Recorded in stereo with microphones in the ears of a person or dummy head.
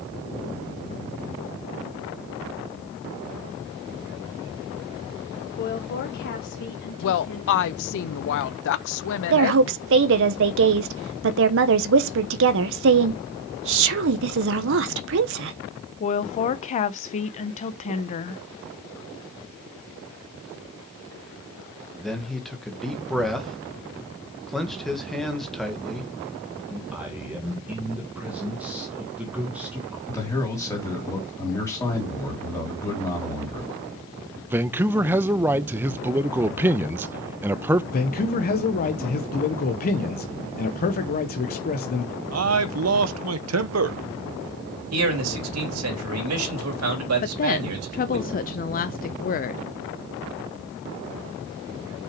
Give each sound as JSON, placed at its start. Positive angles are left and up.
{"t": 5.6, "sound": "a woman speaking", "side_deg": 45, "distance_m": 1.1}
{"t": 7.0, "sound": "a woman speaking", "side_deg": 60, "distance_m": 0.6}
{"t": 9.3, "sound": "a woman speaking", "side_deg": -65, "distance_m": 1.1}
{"t": 16.0, "sound": "a woman speaking", "side_deg": 35, "distance_m": 0.7}
{"t": 22.0, "sound": "a man speaking", "side_deg": 0, "distance_m": 1.5}
{"t": 26.9, "sound": "a man speaking", "side_deg": -10, "distance_m": 1.9}
{"t": 30.1, "sound": "a man speaking", "side_deg": 15, "distance_m": 4.0}
{"t": 34.5, "sound": "a man speaking", "side_deg": -10, "distance_m": 0.7}
{"t": 37.9, "sound": "a man speaking", "side_deg": 40, "distance_m": 0.9}
{"t": 42.3, "sound": "a man speaking", "side_deg": -80, "distance_m": 1.0}
{"t": 44.9, "sound": "a man speaking", "side_deg": -85, "distance_m": 3.0}
{"t": 47.2, "sound": "a woman speaking", "side_deg": 35, "distance_m": 0.5}